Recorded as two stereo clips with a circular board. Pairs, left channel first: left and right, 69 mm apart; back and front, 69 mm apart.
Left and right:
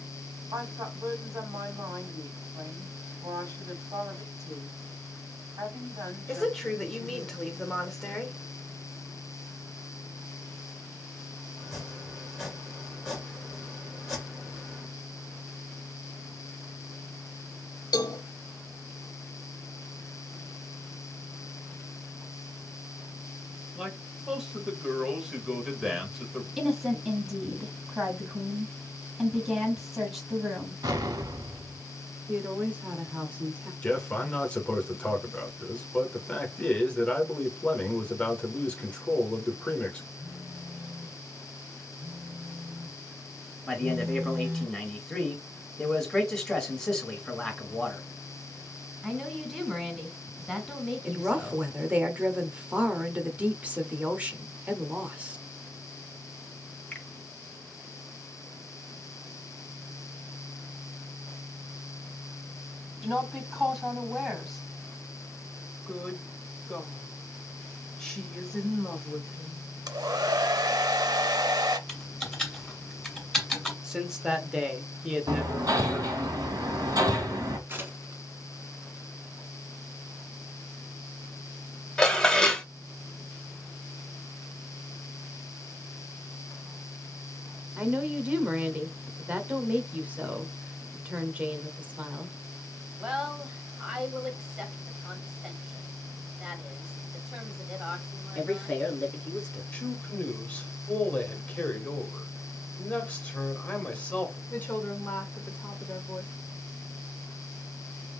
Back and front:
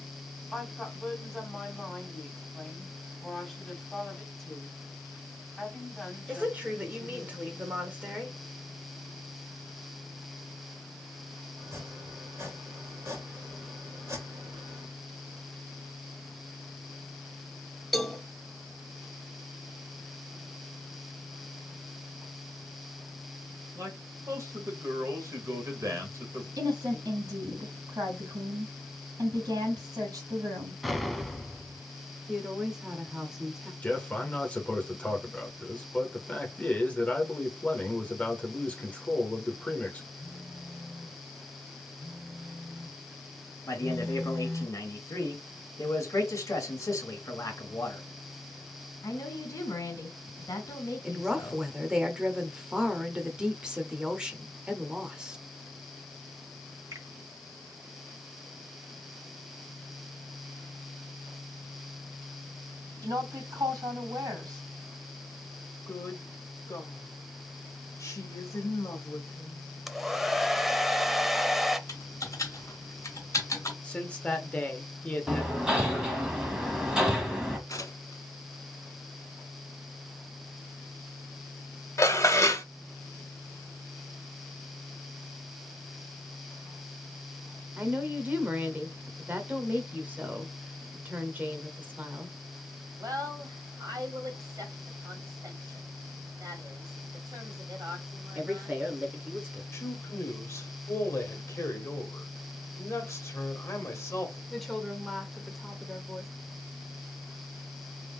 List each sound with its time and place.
0.5 s a woman speaking: 95° right, 2 m
6.3 s a woman speaking: 15° left, 1.4 m
11.6 s chopping: 5° right, 1.7 m
17.9 s a cowbell: 90° left, 0.5 m
23.8 s a man speaking: 10° right, 1.6 m
26.6 s a woman speaking: 10° right, 2.5 m
30.8 s an explosion: 90° right, 0.6 m
32.3 s a woman speaking: 70° right, 0.8 m
33.8 s a man speaking: 140° left, 1.0 m
40.2 s a phone buzzing: 85° right, 0.9 m
43.7 s a man speaking: 170° left, 2.0 m
49.0 s a woman speaking: 175° right, 2.5 m
51.0 s a woman speaking: 55° right, 0.8 m
56.9 s a finger snap: 25° left, 1.3 m
63.0 s a woman speaking: 10° right, 2.5 m
65.9 s a woman speaking: 165° left, 1.5 m
69.9 s a hair dryer: 85° right, 0.5 m
71.9 s typing on a keyboard: 170° left, 2 m
73.8 s a man speaking: 155° right, 0.8 m
75.3 s hammering: 80° right, 1.5 m
77.7 s tearing paper: 145° right, 1.2 m
82.0 s dishes clattering: 165° left, 0.7 m
87.8 s a woman speaking: 40° right, 0.9 m
93.0 s a woman speaking: 15° right, 2 m
98.3 s a man speaking: 45° left, 0.9 m
99.7 s a man speaking: 155° left, 1.3 m
104.5 s a woman speaking: 95° left, 1.2 m